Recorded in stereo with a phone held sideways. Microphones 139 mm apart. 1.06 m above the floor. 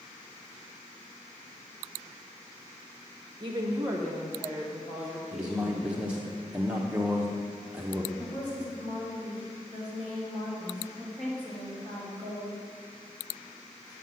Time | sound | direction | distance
3.4 | a woman speaking | 35° right (ahead or behind) | 1.0 m
5.3 | a man speaking | 10° right (ahead or behind) | 0.8 m
8.2 | a woman speaking | 55° left (ahead or behind) | 4 m